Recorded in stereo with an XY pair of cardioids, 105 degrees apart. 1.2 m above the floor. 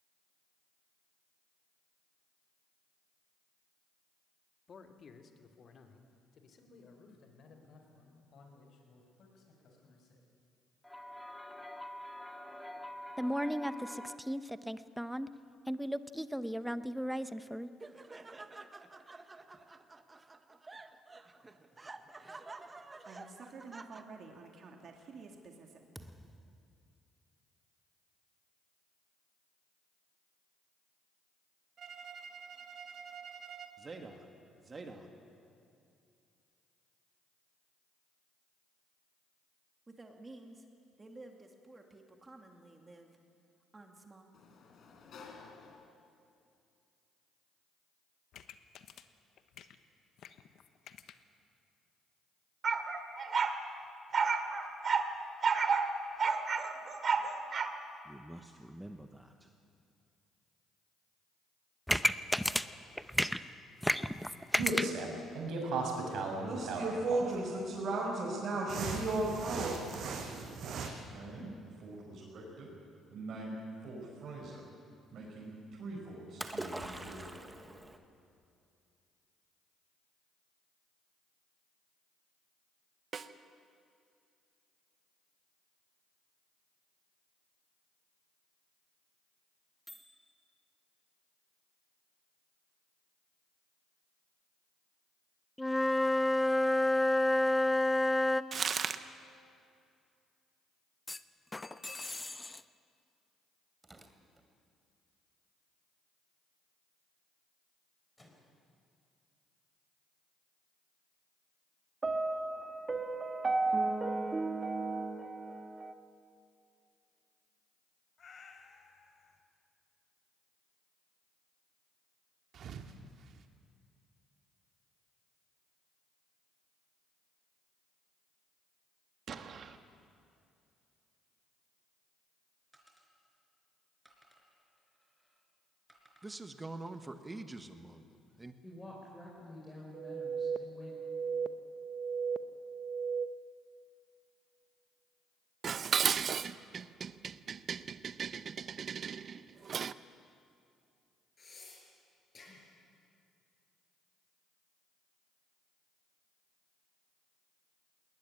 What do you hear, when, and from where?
4.7 s a man speaking: 40° left, 2 m; by 10.2 s 55° left, 7 m
10.8 s a bell: 5° left, 1.4 m
13.2 s a woman speaking: 5° right, 0.9 m
17.8 s laughter: 25° right, 1.4 m
23.1 s a woman speaking: 55° right, 2.5 m
25.9 s a thud: 10° right, 1.5 m
31.8 s a violin: 60° right, 3.5 m
33.8 s a man speaking: 35° right, 2 m
39.9 s a woman speaking: 25° right, 2.5 m
44.3 s a sliding door: 60° left, 3.5 m
48.3 s a pop: 65° left, 1.2 m
52.6 s a dog barking: 45° right, 1.8 m
58.0 s a man speaking: 10° right, 1.2 m
61.9 s a pop: straight ahead, 0.7 m
64.6 s a man speaking: 70° right, 7 m
66.5 s a woman speaking: 55° right, 5.5 m
68.7 s footsteps: 65° right, 4 m
71.0 s a man speaking: 60° right, 5.5 m
76.4 s a splash: 15° right, 1.6 m
83.1 s a snare drum: 45° right, 0.9 m
89.9 s a microwave: straight ahead, 1.6 m
95.6 s a flute: 5° left, 0.7 m
98.5 s crumpling: 45° right, 0.9 m
101.1 s a clunk: 15° left, 0.7 m
103.8 s tearing paper: 20° right, 2.5 m
108.2 s a microwave: 15° left, 4.5 m
112.0 s a piano: 30° right, 1.2 m
118.2 s a cat meowing: 45° left, 3 m
122.5 s a thud: 65° right, 1.5 m
129.3 s an explosion: 55° right, 1.4 m
132.7 s a dropped coin: 10° right, 4 m
136.2 s a man speaking: 20° right, 1.6 m
138.6 s a woman speaking: 10° left, 5.5 m
139.9 s an alarm: 55° right, 0.8 m
145.6 s dishes clattering: 50° right, 0.6 m
151.4 s breathing: 35° left, 8 m